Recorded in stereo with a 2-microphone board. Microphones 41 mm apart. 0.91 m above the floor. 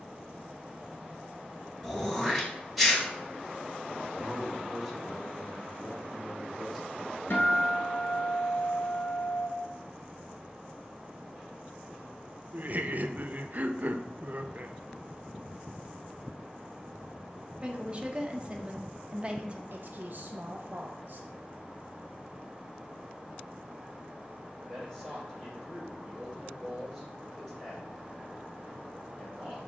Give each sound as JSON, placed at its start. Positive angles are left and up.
{"t": 1.8, "sound": "throat clearing", "side_deg": 0, "distance_m": 4.0}
{"t": 4.2, "sound": "a man speaking", "side_deg": -5, "distance_m": 2.0}
{"t": 7.3, "sound": "a guitar", "side_deg": 60, "distance_m": 2.0}
{"t": 12.5, "sound": "laughter", "side_deg": -45, "distance_m": 0.6}
{"t": 17.6, "sound": "a woman speaking", "side_deg": -30, "distance_m": 1.1}
{"t": 19.7, "sound": "a woman speaking", "side_deg": -50, "distance_m": 0.9}
{"t": 24.6, "sound": "a man speaking", "side_deg": 0, "distance_m": 3.5}